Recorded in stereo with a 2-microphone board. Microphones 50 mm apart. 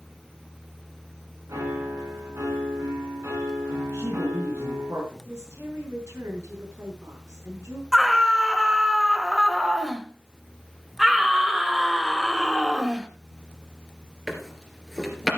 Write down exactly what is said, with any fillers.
Miss Terry returned to the play box and drew. Ah! Ah!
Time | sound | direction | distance
1.5 | a piano | 70° right (ahead or behind) | 5.5 m
3.9 | a woman speaking | 70° right (ahead or behind) | 4 m
5.2 | a woman speaking | 75° right (ahead or behind) | 5.5 m
7.9 | a scream | centre (ahead or behind) | 1.4 m
14.3 | a drawer | 5° right (ahead or behind) | 3 m